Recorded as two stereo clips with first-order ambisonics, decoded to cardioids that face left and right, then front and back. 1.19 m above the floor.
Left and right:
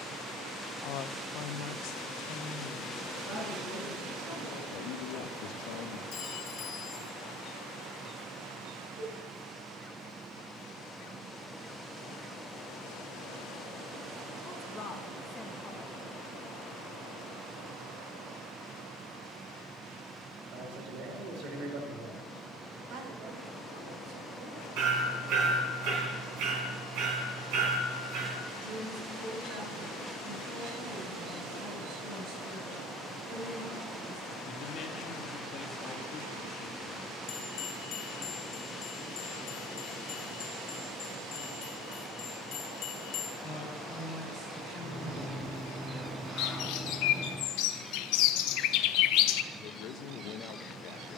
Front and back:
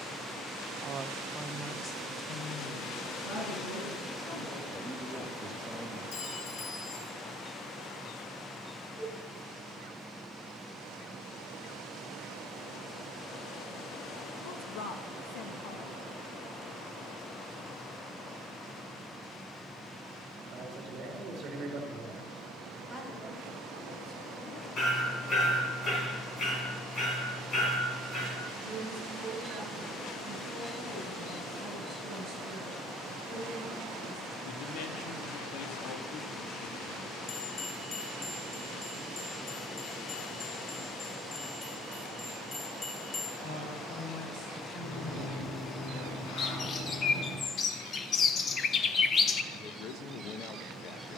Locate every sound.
0.8 s a woman speaking: 125° left, 0.9 m; by 3.1 s 20° left, 1.4 m
3.2 s a woman speaking: 30° right, 9 m
4.7 s a man speaking: 85° left, 1.1 m
6.1 s a clink: 40° left, 2.0 m
9.0 s a cowbell: 125° right, 4.5 m
14.4 s a woman speaking: 15° left, 1.8 m
20.4 s a man speaking: 130° right, 5 m
22.9 s a woman speaking: 80° right, 4 m
24.8 s hammering: 65° right, 4 m
28.6 s a woman speaking: 125° right, 5.5 m
34.4 s a man speaking: 30° left, 1.6 m
37.3 s a bell: 60° left, 1.8 m
43.4 s a woman speaking: 25° right, 5 m
44.8 s a sliding door: 25° right, 5 m
46.4 s a bird: 65° left, 0.7 m
49.5 s a man speaking: 45° left, 1.0 m